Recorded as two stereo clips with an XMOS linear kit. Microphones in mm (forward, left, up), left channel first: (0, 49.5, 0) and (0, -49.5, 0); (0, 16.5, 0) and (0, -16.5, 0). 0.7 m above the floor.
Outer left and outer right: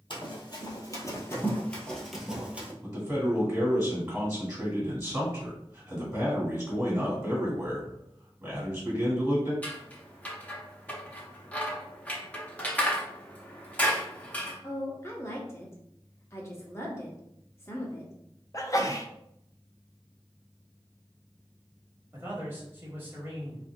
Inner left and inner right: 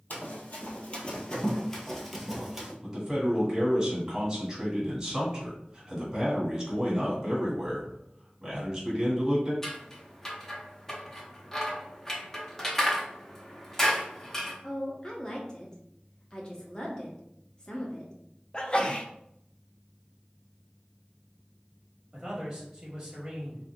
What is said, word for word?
With the federal garrison concentrated in Sumter and the batteries going up everywhere, matters begin to look different. Oh, I liked it. I just loved it. Some of it. With others, she was serene.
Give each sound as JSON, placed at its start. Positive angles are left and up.
{"t": 0.1, "sound": "running footsteps", "side_deg": 55, "distance_m": 1.3}
{"t": 2.8, "sound": "a man speaking", "side_deg": -15, "distance_m": 1.8}
{"t": 9.6, "sound": "scissors", "side_deg": 15, "distance_m": 0.7}
{"t": 14.6, "sound": "a woman speaking", "side_deg": 30, "distance_m": 1.0}
{"t": 18.5, "sound": "a sneeze", "side_deg": 35, "distance_m": 0.5}
{"t": 22.1, "sound": "a man speaking", "side_deg": -25, "distance_m": 1.3}